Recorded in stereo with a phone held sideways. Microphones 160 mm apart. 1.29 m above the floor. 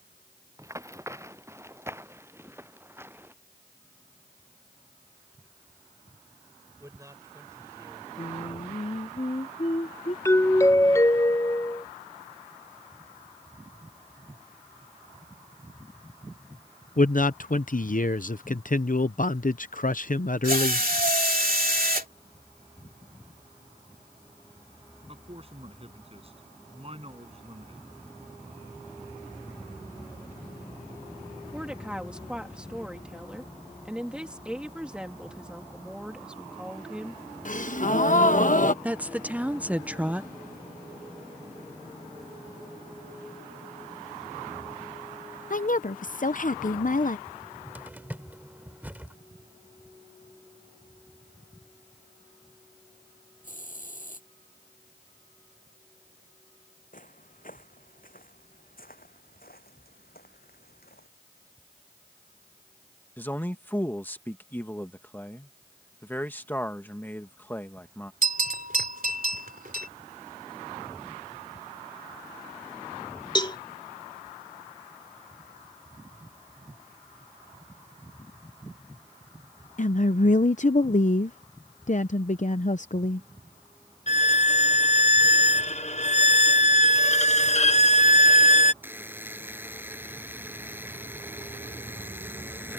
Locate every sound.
0.6 s running footsteps: 20° right (ahead or behind); by 3.3 s 15° right (ahead or behind)
6.8 s a man speaking: 20° right (ahead or behind)
8.2 s singing: 40° left (ahead or behind)
10.2 s a doorbell: 20° left (ahead or behind)
17.0 s a man speaking: 60° left (ahead or behind)
20.4 s a drill: 65° right (ahead or behind)
25.1 s a man speaking: 40° right (ahead or behind)
31.5 s a woman speaking: 5° right (ahead or behind)
37.5 s a gasp: 55° left (ahead or behind)
38.8 s a woman speaking: 10° right (ahead or behind)
45.5 s a woman speaking: 55° left (ahead or behind)
47.3 s a cupboard door: 10° right (ahead or behind)
53.4 s a hiss: 55° left (ahead or behind)
56.9 s footsteps: 55° left (ahead or behind); by 61.1 s 75° left (ahead or behind)
63.2 s a man speaking: 10° left (ahead or behind)
68.2 s a bell: 65° right (ahead or behind)
73.3 s a cowbell: 30° left (ahead or behind)
79.8 s a woman speaking: 50° left (ahead or behind)
84.1 s a violin: 45° left (ahead or behind)
88.8 s a buzzer: 15° right (ahead or behind)